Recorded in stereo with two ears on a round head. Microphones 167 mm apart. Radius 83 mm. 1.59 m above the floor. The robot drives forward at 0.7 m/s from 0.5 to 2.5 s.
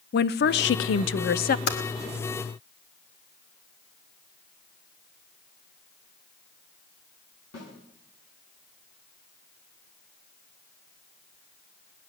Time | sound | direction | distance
0.1 | a woman speaking | 55° left (ahead or behind) | 0.6 m
1.7 | typing on a keyboard | 60° left (ahead or behind) | 1.8 m
7.5 | a snare drum | 85° left | 10 m